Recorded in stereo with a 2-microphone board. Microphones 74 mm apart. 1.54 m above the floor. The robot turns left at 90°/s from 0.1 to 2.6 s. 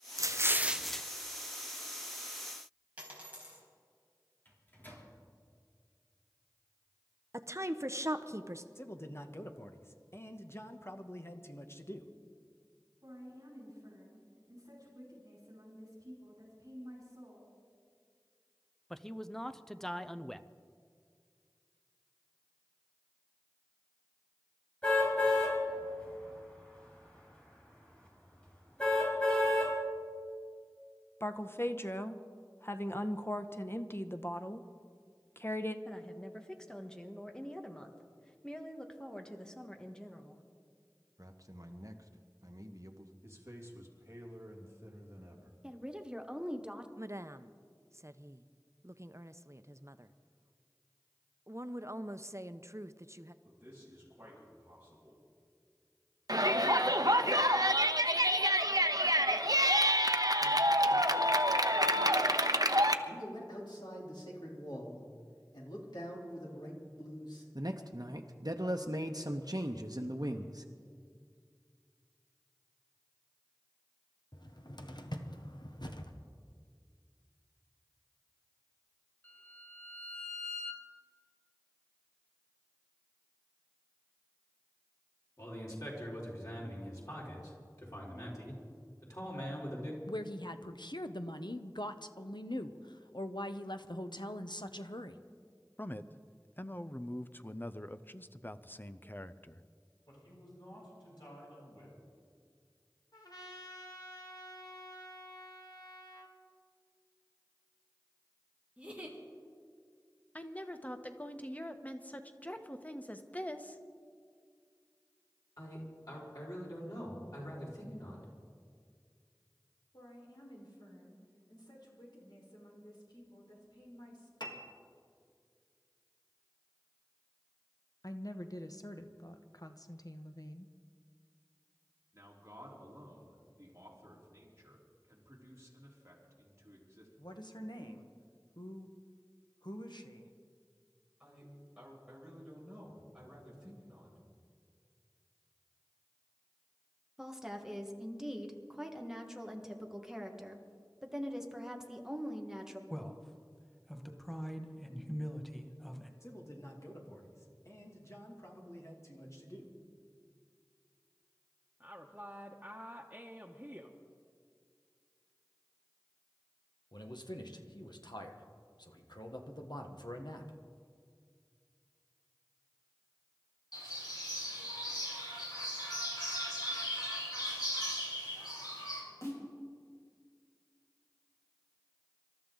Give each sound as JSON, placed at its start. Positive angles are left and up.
{"t": 0.2, "sound": "an explosion", "azimuth_deg": -115, "distance_m": 0.6}
{"t": 3.0, "sound": "a dropped coin", "side_deg": -20, "distance_m": 4.0}
{"t": 4.5, "sound": "a microwave", "side_deg": 25, "distance_m": 3.5}
{"t": 7.3, "sound": "a woman speaking", "side_deg": -40, "distance_m": 0.6}
{"t": 8.8, "sound": "a man speaking", "side_deg": 35, "distance_m": 1.1}
{"t": 13.0, "sound": "a woman speaking", "side_deg": -55, "distance_m": 5.5}
{"t": 18.9, "sound": "a man speaking", "side_deg": 5, "distance_m": 0.5}
{"t": 24.8, "sound": "a car horn", "side_deg": 15, "distance_m": 4.0}
{"t": 31.2, "sound": "a woman speaking", "side_deg": 30, "distance_m": 0.8}
{"t": 35.9, "sound": "a woman speaking", "side_deg": 10, "distance_m": 1.4}
{"t": 41.2, "sound": "a man speaking", "side_deg": -50, "distance_m": 1.2}
{"t": 43.2, "sound": "a man speaking", "side_deg": -40, "distance_m": 3.0}
{"t": 45.6, "sound": "a woman speaking", "side_deg": -10, "distance_m": 1.1}
{"t": 47.0, "sound": "a woman speaking", "side_deg": -40, "distance_m": 0.6}
{"t": 53.4, "sound": "a man speaking", "side_deg": -25, "distance_m": 6.0}
{"t": 56.3, "sound": "a shout", "side_deg": -55, "distance_m": 1.1}
{"t": 63.1, "sound": "a man speaking", "side_deg": 75, "distance_m": 3.5}
{"t": 67.5, "sound": "a man speaking", "side_deg": -65, "distance_m": 0.7}
{"t": 74.3, "sound": "a cupboard door", "side_deg": 75, "distance_m": 1.0}
{"t": 79.2, "sound": "a violin", "side_deg": 25, "distance_m": 2.0}
{"t": 85.4, "sound": "a man speaking", "side_deg": 50, "distance_m": 4.0}
{"t": 90.1, "sound": "a woman speaking", "side_deg": 80, "distance_m": 0.8}
{"t": 95.8, "sound": "a man speaking", "side_deg": 25, "distance_m": 0.5}
{"t": 100.1, "sound": "a man speaking", "side_deg": 85, "distance_m": 7.5}
{"t": 103.1, "sound": "a trumpet", "side_deg": 60, "distance_m": 2.0}
{"t": 108.8, "sound": "a giggle", "side_deg": -15, "distance_m": 2.5}
{"t": 110.3, "sound": "a woman speaking", "side_deg": 20, "distance_m": 1.0}
{"t": 115.6, "sound": "a man speaking", "side_deg": 55, "distance_m": 5.0}
{"t": 119.9, "sound": "a woman speaking", "side_deg": 75, "distance_m": 4.5}
{"t": 124.4, "sound": "a piano", "side_deg": 70, "distance_m": 1.6}
{"t": 128.0, "sound": "a woman speaking", "side_deg": 55, "distance_m": 1.0}
{"t": 132.1, "sound": "a man speaking", "side_deg": -40, "distance_m": 3.5}
{"t": 137.2, "sound": "a woman speaking", "side_deg": 75, "distance_m": 1.3}
{"t": 141.2, "sound": "a man speaking", "side_deg": -10, "distance_m": 6.0}
{"t": 147.2, "sound": "a woman speaking", "side_deg": -5, "distance_m": 1.6}
{"t": 152.9, "sound": "a man speaking", "side_deg": 0, "distance_m": 1.5}
{"t": 156.2, "sound": "a man speaking", "side_deg": 40, "distance_m": 2.5}
{"t": 161.8, "sound": "a woman speaking", "side_deg": -20, "distance_m": 0.9}
{"t": 166.9, "sound": "a man speaking", "side_deg": 75, "distance_m": 1.4}
{"t": 173.7, "sound": "a bird", "side_deg": 65, "distance_m": 7.5}
{"t": 179.2, "sound": "a snare drum", "side_deg": 45, "distance_m": 6.0}